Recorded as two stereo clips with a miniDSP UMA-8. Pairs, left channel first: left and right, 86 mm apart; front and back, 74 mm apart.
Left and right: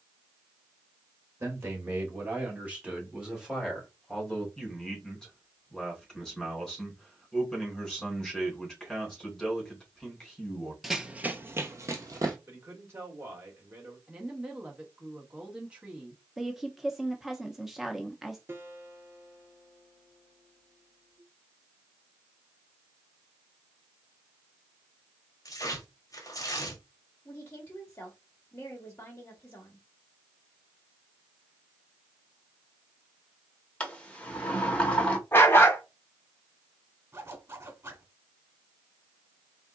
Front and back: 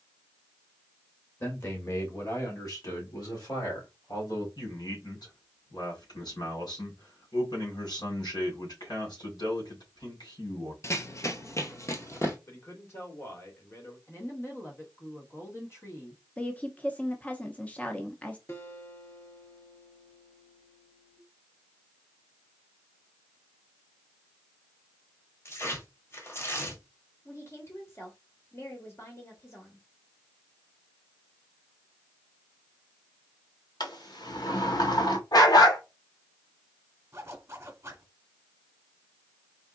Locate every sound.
1.4 s a man speaking: 45° right, 1.9 m; by 4.5 s 5° left, 3 m
4.6 s a man speaking: 5° left, 3 m
10.8 s running footsteps: straight ahead, 0.6 m; by 12.4 s 45° right, 1.3 m
12.5 s a man speaking: 40° right, 1.9 m
14.1 s a woman speaking: 20° right, 1.4 m
16.4 s a woman speaking: 10° right, 0.7 m
18.5 s a guitar: 40° right, 1.1 m
25.4 s tearing paper: 50° left, 1.2 m
27.2 s a woman speaking: 30° left, 1.5 m
33.8 s a sliding door: 15° left, 1.1 m
35.3 s a dog barking: 25° left, 1.1 m
37.1 s a zipper: 135° right, 1.4 m